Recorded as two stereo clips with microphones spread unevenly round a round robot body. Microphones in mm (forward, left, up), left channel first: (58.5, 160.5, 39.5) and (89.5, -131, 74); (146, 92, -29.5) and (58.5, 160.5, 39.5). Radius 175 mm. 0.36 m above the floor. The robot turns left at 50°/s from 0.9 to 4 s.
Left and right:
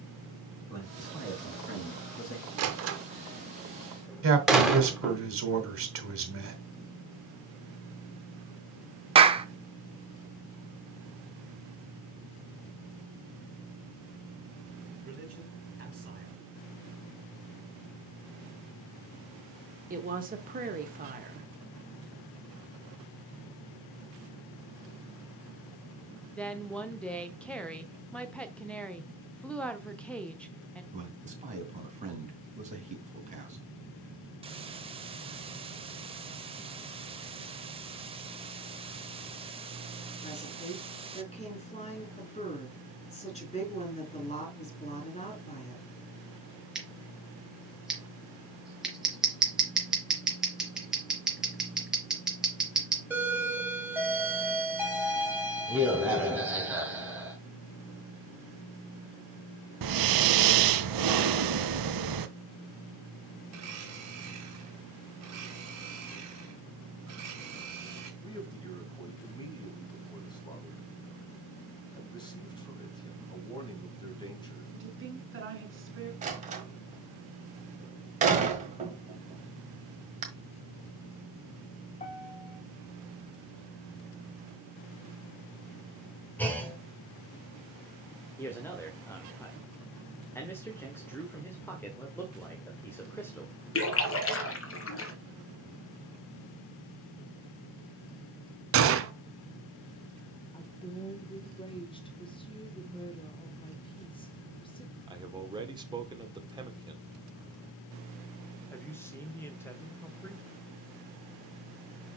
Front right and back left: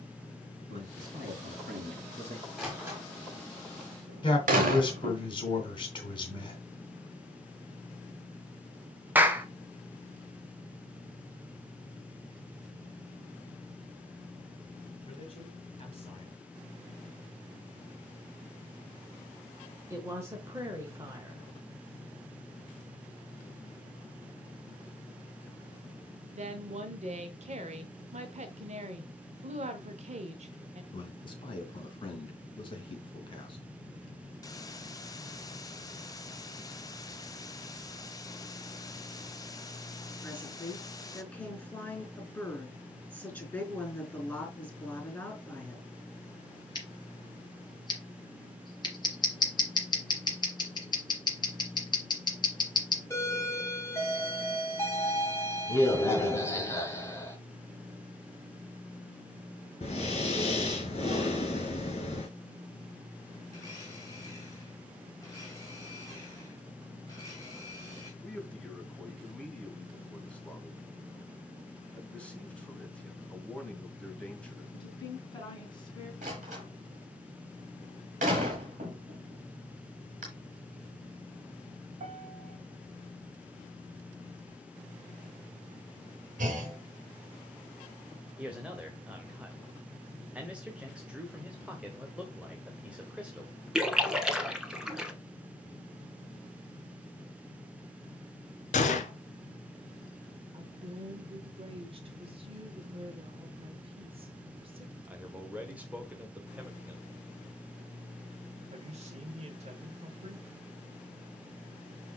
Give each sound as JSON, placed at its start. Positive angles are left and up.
{"t": 0.7, "sound": "a man speaking", "azimuth_deg": 175, "distance_m": 4.0}
{"t": 2.6, "sound": "a door slam", "azimuth_deg": -105, "distance_m": 1.0}
{"t": 4.2, "sound": "a man speaking", "azimuth_deg": -45, "distance_m": 2.5}
{"t": 9.2, "sound": "a clap", "azimuth_deg": -30, "distance_m": 0.9}
{"t": 15.0, "sound": "a man speaking", "azimuth_deg": -25, "distance_m": 4.5}
{"t": 19.9, "sound": "a woman speaking", "azimuth_deg": -100, "distance_m": 1.4}
{"t": 26.4, "sound": "a woman speaking", "azimuth_deg": 165, "distance_m": 0.8}
{"t": 30.9, "sound": "a man speaking", "azimuth_deg": -20, "distance_m": 3.0}
{"t": 34.4, "sound": "a hiss", "azimuth_deg": -10, "distance_m": 1.0}
{"t": 40.2, "sound": "a woman speaking", "azimuth_deg": 30, "distance_m": 4.5}
{"t": 46.8, "sound": "scissors", "azimuth_deg": 5, "distance_m": 3.5}
{"t": 53.1, "sound": "a doorbell", "azimuth_deg": 0, "distance_m": 3.0}
{"t": 59.8, "sound": "breathing", "azimuth_deg": -115, "distance_m": 0.5}
{"t": 63.5, "sound": "a blender", "azimuth_deg": -65, "distance_m": 2.0}
{"t": 68.2, "sound": "a man speaking", "azimuth_deg": 25, "distance_m": 2.5}
{"t": 74.7, "sound": "a woman speaking", "azimuth_deg": -40, "distance_m": 3.5}
{"t": 76.2, "sound": "a door slam", "azimuth_deg": -150, "distance_m": 1.3}
{"t": 82.0, "sound": "a piano", "azimuth_deg": 170, "distance_m": 0.6}
{"t": 86.4, "sound": "a clunk", "azimuth_deg": 170, "distance_m": 1.3}
{"t": 88.4, "sound": "a man speaking", "azimuth_deg": 25, "distance_m": 1.4}
{"t": 93.8, "sound": "a splash", "azimuth_deg": 55, "distance_m": 1.7}
{"t": 98.7, "sound": "a gunshot", "azimuth_deg": -40, "distance_m": 0.8}
{"t": 100.5, "sound": "a woman speaking", "azimuth_deg": 90, "distance_m": 1.0}
{"t": 105.1, "sound": "a man speaking", "azimuth_deg": -15, "distance_m": 1.3}
{"t": 108.7, "sound": "a man speaking", "azimuth_deg": 145, "distance_m": 0.8}